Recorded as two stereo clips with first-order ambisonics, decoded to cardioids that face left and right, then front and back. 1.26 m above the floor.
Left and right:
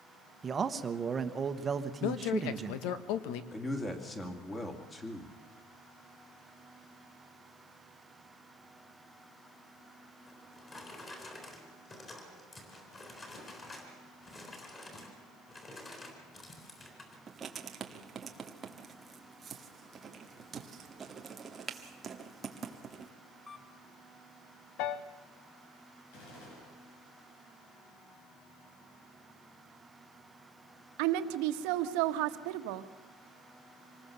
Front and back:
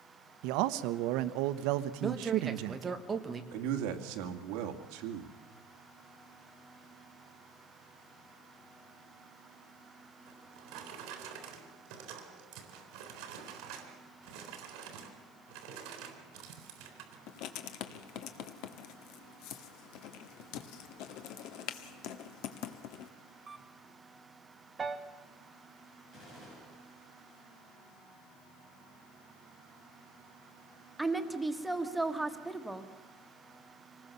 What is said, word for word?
He also wore an old velveteen military exploits are openly. I knew that sound well, too. I meant to be so, so hospitable.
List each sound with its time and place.
0.4 s a man speaking: 160° right, 1.1 m
2.0 s a man speaking: 105° left, 1.6 m
3.5 s a man speaking: 165° left, 2.5 m
10.3 s a drawer: 160° left, 4 m
17.3 s writing: 20° right, 1.4 m
23.5 s a camera shutter: 170° left, 1.1 m
24.8 s a piano: 105° left, 1.1 m
26.1 s a gunshot: 75° left, 10 m
31.0 s a woman speaking: 95° right, 1.3 m